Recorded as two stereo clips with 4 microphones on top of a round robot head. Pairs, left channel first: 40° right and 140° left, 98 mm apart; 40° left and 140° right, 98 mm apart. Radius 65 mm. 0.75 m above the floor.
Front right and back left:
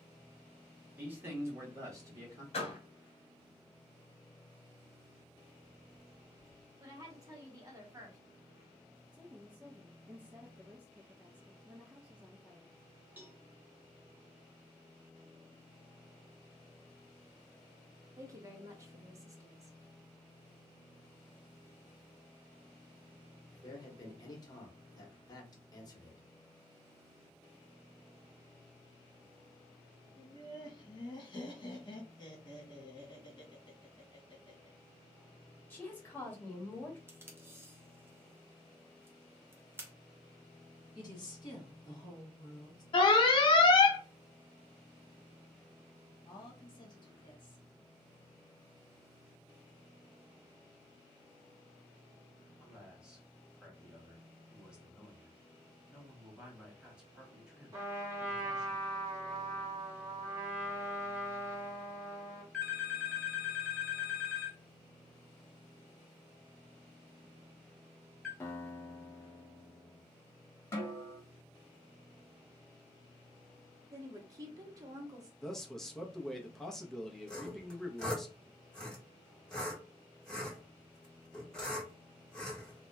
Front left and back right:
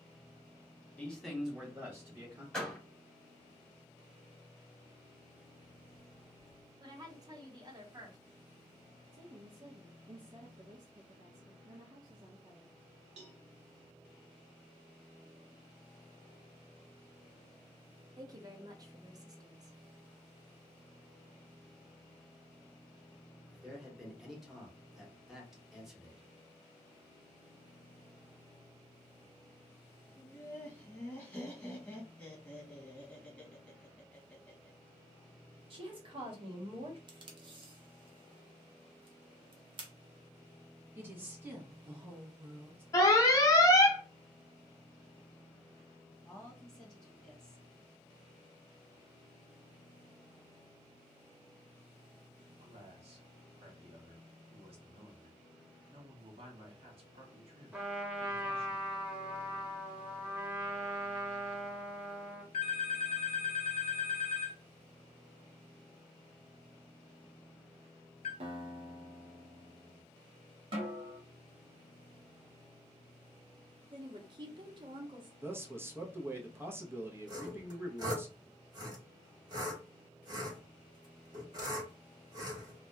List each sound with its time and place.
1.0 s a man speaking: 95° left, 0.9 m; by 2.4 s straight behind, 1.2 m
2.5 s a door slam: 40° right, 1.1 m
5.4 s footsteps: 170° left, 0.7 m
6.8 s a woman speaking: 175° right, 1.0 m
9.1 s a woman speaking: 150° right, 0.6 m
13.2 s a cowbell: 150° right, 0.7 m
18.2 s a woman speaking: 175° right, 0.7 m
23.5 s a man speaking: 55° right, 1.0 m
30.2 s laughter: 30° right, 1.5 m
35.7 s a woman speaking: 110° right, 1.2 m
37.1 s tape being pulled: 160° right, 0.7 m
41.0 s a woman speaking: 75° right, 1.3 m
42.9 s an alarm: 10° right, 0.7 m
46.2 s a woman speaking: 40° right, 1.4 m
52.6 s a man speaking: 140° right, 1.2 m
57.7 s a trumpet: 155° left, 1.2 m
62.5 s a phone ringing: 50° left, 0.9 m
68.4 s a guitar: 110° right, 0.6 m
70.7 s a snare drum: 105° right, 1.0 m
73.9 s a woman speaking: 170° right, 0.9 m
75.4 s a man speaking: 120° right, 0.7 m
77.3 s sawing: 120° right, 1.3 m